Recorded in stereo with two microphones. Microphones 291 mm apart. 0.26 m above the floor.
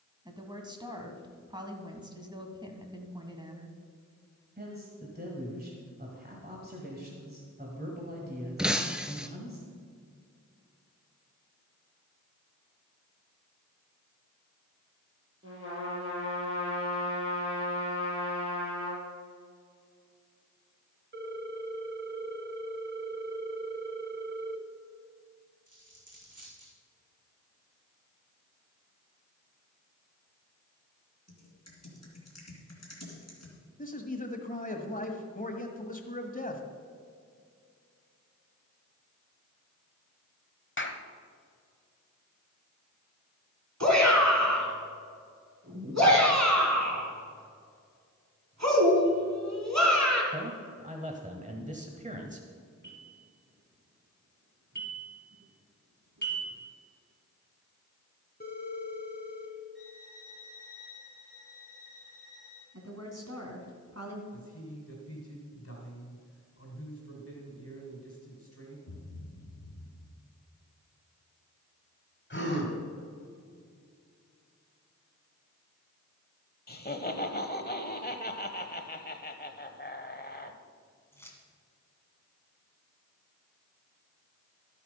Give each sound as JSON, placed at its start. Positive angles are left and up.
{"t": 0.2, "sound": "a woman speaking", "side_deg": -15, "distance_m": 1.5}
{"t": 4.6, "sound": "a man speaking", "side_deg": -30, "distance_m": 1.7}
{"t": 8.6, "sound": "breaking glass", "side_deg": -5, "distance_m": 0.8}
{"t": 15.4, "sound": "a trumpet", "side_deg": -40, "distance_m": 4.0}
{"t": 21.1, "sound": "a ringtone", "side_deg": -40, "distance_m": 1.1}
{"t": 25.7, "sound": "a dropped coin", "side_deg": -75, "distance_m": 3.0}
{"t": 31.3, "sound": "typing on a keyboard", "side_deg": 55, "distance_m": 3.0}
{"t": 33.8, "sound": "a man speaking", "side_deg": 25, "distance_m": 1.3}
{"t": 40.8, "sound": "a clap", "side_deg": 40, "distance_m": 0.9}
{"t": 43.8, "sound": "a shout", "side_deg": -65, "distance_m": 3.0}
{"t": 50.3, "sound": "a man speaking", "side_deg": -25, "distance_m": 1.0}
{"t": 52.8, "sound": "a bell", "side_deg": -75, "distance_m": 3.0}
{"t": 58.4, "sound": "a phone ringing", "side_deg": 30, "distance_m": 2.0}
{"t": 59.8, "sound": "a violin", "side_deg": 0, "distance_m": 5.0}
{"t": 62.7, "sound": "a woman speaking", "side_deg": -55, "distance_m": 2.5}
{"t": 64.3, "sound": "a man speaking", "side_deg": 50, "distance_m": 2.0}
{"t": 68.9, "sound": "a thud", "side_deg": 65, "distance_m": 3.0}
{"t": 72.3, "sound": "a gasp", "side_deg": 35, "distance_m": 2.0}
{"t": 76.7, "sound": "laughter", "side_deg": 30, "distance_m": 1.0}
{"t": 81.1, "sound": "keys jangling", "side_deg": 10, "distance_m": 1.9}